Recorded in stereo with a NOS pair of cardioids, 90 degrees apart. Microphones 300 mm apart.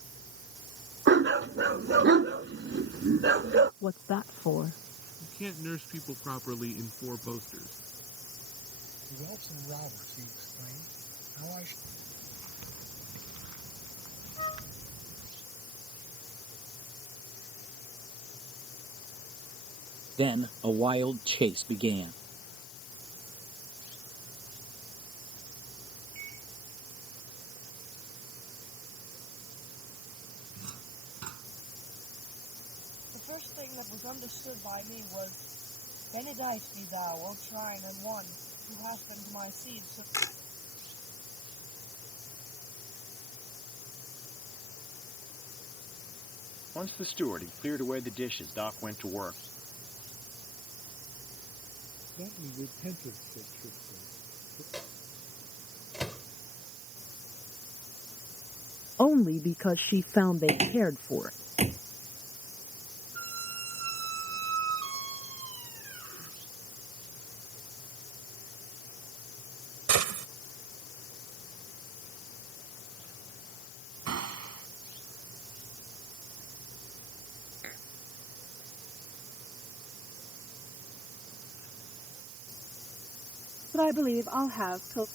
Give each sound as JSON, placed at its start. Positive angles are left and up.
{"t": 1.1, "sound": "a dog barking", "azimuth_deg": -40}
{"t": 3.8, "sound": "a woman speaking", "azimuth_deg": 60}
{"t": 5.2, "sound": "a man speaking", "azimuth_deg": 0}
{"t": 9.1, "sound": "a man speaking", "azimuth_deg": -35}
{"t": 11.8, "sound": "footsteps", "azimuth_deg": -65}
{"t": 14.4, "sound": "a flute", "azimuth_deg": 15}
{"t": 20.2, "sound": "a man speaking", "azimuth_deg": -15}
{"t": 26.1, "sound": "a microwave", "azimuth_deg": -60}
{"t": 30.6, "sound": "a cupboard door", "azimuth_deg": -55}
{"t": 33.1, "sound": "a woman speaking", "azimuth_deg": -20}
{"t": 40.1, "sound": "a camera shutter", "azimuth_deg": 10}
{"t": 46.8, "sound": "a man speaking", "azimuth_deg": 5}
{"t": 52.2, "sound": "a man speaking", "azimuth_deg": -25}
{"t": 54.7, "sound": "a microwave", "azimuth_deg": 0}
{"t": 59.0, "sound": "a woman speaking", "azimuth_deg": 5}
{"t": 60.5, "sound": "a cupboard door", "azimuth_deg": -20}
{"t": 63.1, "sound": "a squeak", "azimuth_deg": -45}
{"t": 69.9, "sound": "a gunshot", "azimuth_deg": -60}
{"t": 74.1, "sound": "a gunshot", "azimuth_deg": -50}
{"t": 77.6, "sound": "tapping", "azimuth_deg": -35}
{"t": 83.7, "sound": "a woman speaking", "azimuth_deg": -5}